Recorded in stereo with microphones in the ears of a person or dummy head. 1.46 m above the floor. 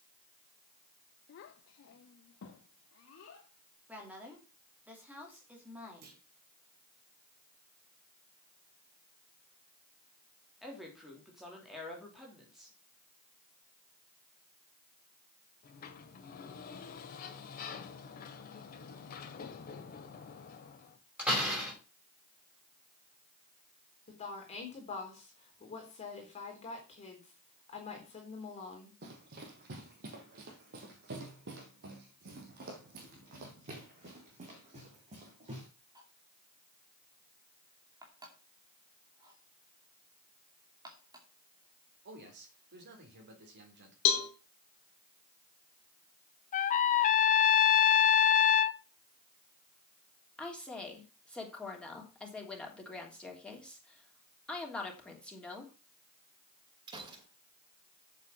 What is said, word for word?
Grandmother, this house is mine. Every prude puts on an air of repugnance. The thar ain't a boss, but what said if I'd got kids, I might send them along. Oh yes, there's nothing here but this young gentleman. I say, said Coronel as they went up the grand staircase, I am not a prince, you know.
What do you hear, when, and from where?
1.3 s a child speaking: 50° left (ahead or behind), 0.8 m; by 3.5 s 80° left, 2.5 m
3.9 s a woman speaking: 5° right (ahead or behind), 4 m
6.0 s a clunk: 50° right (ahead or behind), 2 m
10.6 s a woman speaking: centre (ahead or behind), 3.5 m
15.6 s a sliding door: 45° left (ahead or behind), 1.9 m
21.2 s a door slam: 5° right (ahead or behind), 5.5 m
24.1 s a woman speaking: 35° left (ahead or behind), 3.5 m
29.0 s running footsteps: 45° right (ahead or behind), 2.5 m; by 35.7 s 30° right (ahead or behind), 4 m
36.0 s cutlery clinking: 20° right (ahead or behind), 2.5 m
42.0 s a man speaking: 60° right (ahead or behind), 3.5 m
44.0 s a cowbell: 70° left (ahead or behind), 1.8 m
46.5 s a trumpet: 40° left (ahead or behind), 0.7 m
50.4 s a woman speaking: 5° left (ahead or behind), 3 m
56.9 s a gunshot: 25° right (ahead or behind), 2.5 m